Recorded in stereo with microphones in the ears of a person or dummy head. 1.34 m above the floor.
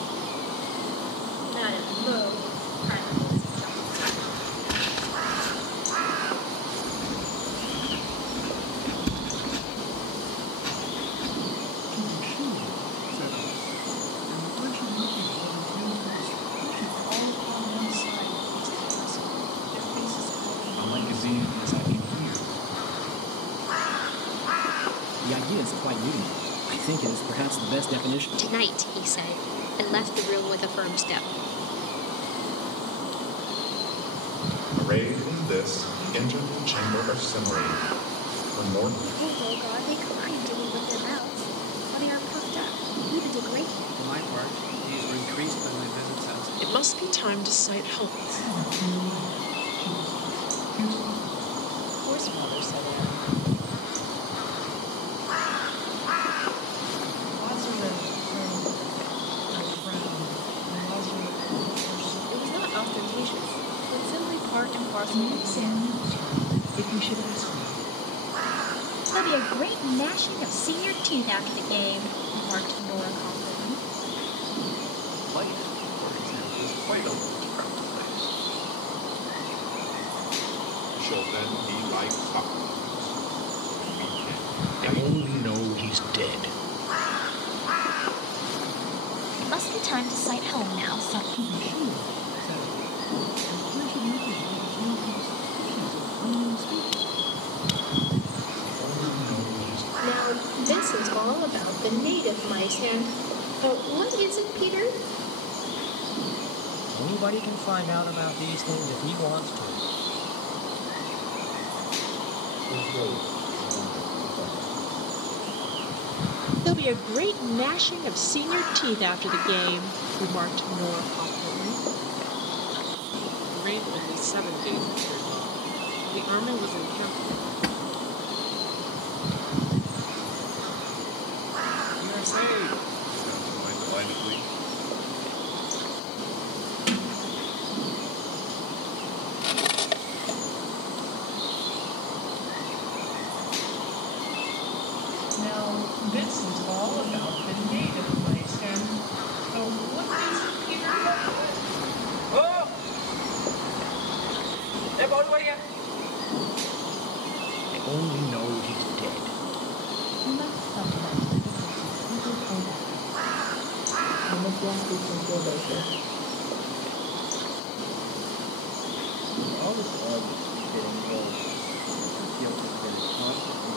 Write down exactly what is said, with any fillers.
I love pineapples. The idea is quite new. I think it is perhaps the best definition. Tonight, he said, and left the room with a firm step. Arrayed in this, he entered the chamber of Simri. When more... Oh, God, they climbed to me with their mouths, while they are puffed up, even to great. For my part, these were increased by my visits outside. It must be time to sight home. Of course, Father said it. If you should ask me. There'll be a great gnashing of senior teeth after the game, remarked Nora confidently. Life, for example, is quite a crowded place. Shall then be like Socrates. I only know he's dead. It must be time to sight home now, son. This is all about the native mice, and uh, what is it, Peter? Anybody can find out about these things if he wants to. There'll be a great gnashing of senior teeth after the game, remarked Nora confidently. Rain only seven days after long. The army was encamped. Now, this is all about the native place, and oh, what is it, Peter? Oh! Hey, boy, what again? I only know he's dead. You must supplement the I must last week from four days ago. All this love is getting old. I feel it's very constant.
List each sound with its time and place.
1.5 s a woman speaking: 80° right, 5 m; by 3.7 s 65° right (ahead or behind), 5 m
3.8 s scissors: 80° right, 4 m
6.9 s writing: 70° right (ahead or behind), 5.5 m
11.9 s a man speaking: 75° right (ahead or behind), 1.9 m
17.0 s a woman speaking: 75° right (ahead or behind), 2.5 m
20.8 s a man speaking: 55° right (ahead or behind), 3.5 m
25.2 s a man speaking: 50° right (ahead or behind), 0.6 m
28.4 s a woman speaking: 70° left (ahead or behind), 0.6 m
34.8 s a man speaking: 75° right (ahead or behind), 5 m
39.0 s a woman speaking: 55° right (ahead or behind), 1.3 m
44.0 s a man speaking: 60° right (ahead or behind), 1.1 m
46.6 s a woman speaking: 70° left (ahead or behind), 0.7 m
48.2 s a woman speaking: 45° right (ahead or behind), 8.5 m
51.8 s a woman speaking: 70° right (ahead or behind), 2 m
57.4 s a woman speaking: 40° right (ahead or behind), 4.5 m
62.3 s a woman speaking: 70° right (ahead or behind), 2 m
65.1 s a woman speaking: 15° right (ahead or behind), 2.5 m
69.1 s a woman speaking: 15° left (ahead or behind), 0.8 m
75.3 s a man speaking: 85° right, 3.5 m
80.9 s a man speaking: 45° right (ahead or behind), 2 m
84.8 s a man speaking: 45° right (ahead or behind), 1.4 m
89.4 s a woman speaking: 5° right (ahead or behind), 1.1 m
91.3 s a man speaking: 45° right (ahead or behind), 2.5 m
96.9 s a squeak: 5° left (ahead or behind), 0.9 m
98.6 s a man speaking: 80° right, 7.5 m
100.0 s a woman speaking: 75° right (ahead or behind), 3 m
106.9 s a man speaking: 60° left (ahead or behind), 0.5 m
112.7 s a man speaking: 25° right (ahead or behind), 5 m
116.7 s a woman speaking: 20° right (ahead or behind), 0.6 m
123.5 s a woman speaking: 30° right (ahead or behind), 0.7 m
127.3 s a drawer: 10° right (ahead or behind), 0.8 m
132.0 s a man speaking: 50° right (ahead or behind), 1.1 m
136.9 s a sliding door: 70° right (ahead or behind), 1.5 m
139.4 s cutlery clinking: 30° left (ahead or behind), 0.6 m
145.3 s a woman speaking: 40° right (ahead or behind), 7 m
151.0 s a shout: 55° right (ahead or behind), 1.6 m
157.7 s a man speaking: 10° right (ahead or behind), 0.7 m
160.2 s a woman speaking: 25° right (ahead or behind), 2 m
164.3 s a woman speaking: 25° right (ahead or behind), 4 m
169.3 s a man speaking: 60° right (ahead or behind), 1.3 m